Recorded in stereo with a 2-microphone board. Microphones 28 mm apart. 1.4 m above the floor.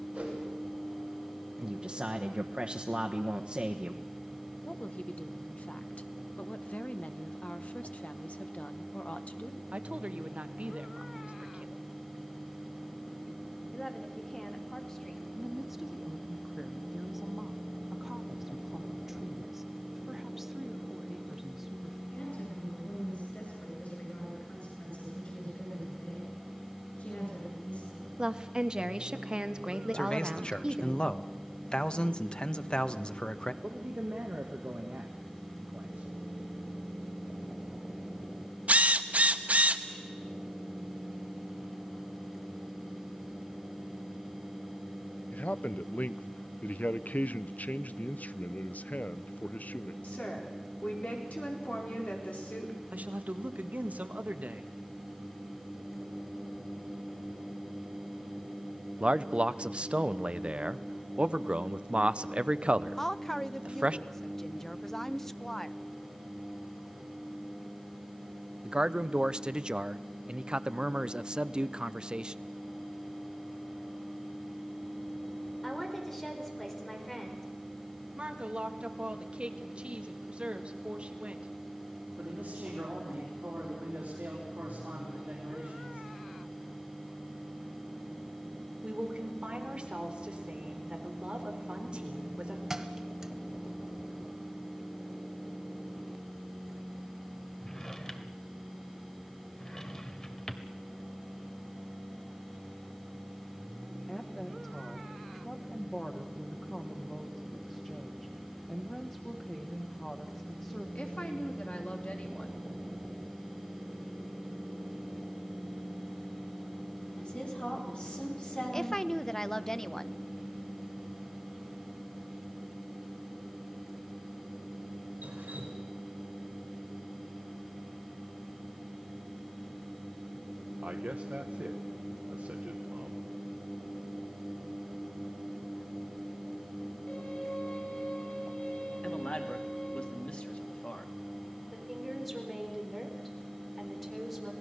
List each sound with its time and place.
0.1 s a whoosh: 40° right (ahead or behind), 8 m
1.6 s a man speaking: 35° right (ahead or behind), 1.0 m
4.7 s a woman speaking: 55° left (ahead or behind), 1.0 m
9.7 s a woman speaking: 50° right (ahead or behind), 1.2 m
13.7 s a woman speaking: 15° left (ahead or behind), 2.5 m
15.3 s a woman speaking: 15° right (ahead or behind), 0.9 m
22.1 s a woman speaking: 55° left (ahead or behind), 8 m
28.2 s a woman speaking: 30° right (ahead or behind), 1.2 m
29.9 s a man speaking: 35° left (ahead or behind), 0.9 m
33.6 s a man speaking: 65° right (ahead or behind), 1.7 m
38.7 s a drill: 55° right (ahead or behind), 1.1 m
45.3 s a man speaking: 70° left (ahead or behind), 0.6 m
50.0 s a woman speaking: 55° left (ahead or behind), 4.5 m
52.9 s a man speaking: 70° right (ahead or behind), 1.6 m
59.0 s a man speaking: 45° right (ahead or behind), 0.8 m
63.0 s a woman speaking: 10° left (ahead or behind), 0.6 m
68.6 s a man speaking: 35° right (ahead or behind), 0.6 m
75.6 s a woman speaking: 5° left (ahead or behind), 4 m
78.2 s a woman speaking: 40° right (ahead or behind), 1.9 m
82.2 s a man speaking: 70° right (ahead or behind), 4.5 m
88.8 s a woman speaking: 35° right (ahead or behind), 4 m
92.7 s a thud: 10° right (ahead or behind), 1.3 m
97.6 s a drawer: 25° left (ahead or behind), 1.3 m
104.1 s a woman speaking: 25° left (ahead or behind), 1.4 m
111.0 s a woman speaking: 50° left (ahead or behind), 3 m
117.2 s a woman speaking: 35° left (ahead or behind), 4.5 m
118.7 s a woman speaking: 20° left (ahead or behind), 0.7 m
125.2 s dripping: 80° right, 5 m
130.8 s a man speaking: 60° right (ahead or behind), 1.2 m
137.1 s a violin: 55° left (ahead or behind), 8 m
139.0 s a man speaking: 50° left (ahead or behind), 2 m
141.7 s a woman speaking: 5° right (ahead or behind), 4 m